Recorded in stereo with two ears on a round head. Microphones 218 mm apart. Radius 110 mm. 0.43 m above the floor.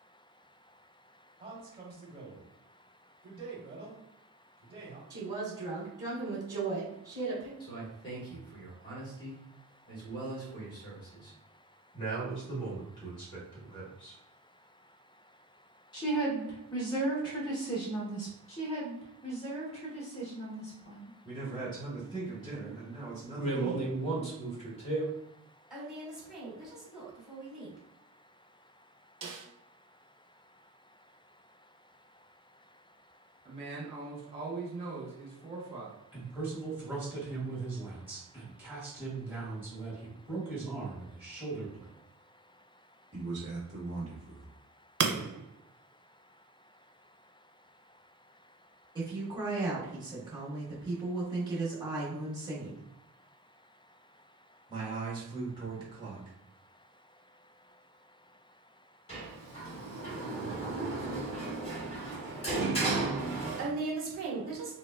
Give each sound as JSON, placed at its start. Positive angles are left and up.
{"t": 1.4, "sound": "a man speaking", "side_deg": -25, "distance_m": 1.5}
{"t": 5.1, "sound": "a woman speaking", "side_deg": -20, "distance_m": 1.5}
{"t": 7.6, "sound": "a man speaking", "side_deg": 20, "distance_m": 1.1}
{"t": 11.9, "sound": "a man speaking", "side_deg": 20, "distance_m": 1.1}
{"t": 15.9, "sound": "a woman speaking", "side_deg": 20, "distance_m": 0.7}
{"t": 18.5, "sound": "a woman speaking", "side_deg": 25, "distance_m": 0.7}
{"t": 21.2, "sound": "a man speaking", "side_deg": 20, "distance_m": 1.7}
{"t": 23.4, "sound": "a man speaking", "side_deg": 25, "distance_m": 1.0}
{"t": 25.7, "sound": "a woman speaking", "side_deg": 0, "distance_m": 1.1}
{"t": 29.2, "sound": "a snare drum", "side_deg": -25, "distance_m": 0.8}
{"t": 33.5, "sound": "a man speaking", "side_deg": -25, "distance_m": 0.8}
{"t": 36.1, "sound": "a man speaking", "side_deg": -10, "distance_m": 1.3}
{"t": 43.1, "sound": "a man speaking", "side_deg": -30, "distance_m": 1.0}
{"t": 45.0, "sound": "breaking glass", "side_deg": -65, "distance_m": 1.0}
{"t": 49.0, "sound": "a woman speaking", "side_deg": -20, "distance_m": 1.0}
{"t": 54.7, "sound": "a man speaking", "side_deg": -20, "distance_m": 0.9}
{"t": 59.1, "sound": "a sliding door", "side_deg": 25, "distance_m": 1.5}
{"t": 63.6, "sound": "a woman speaking", "side_deg": -40, "distance_m": 1.0}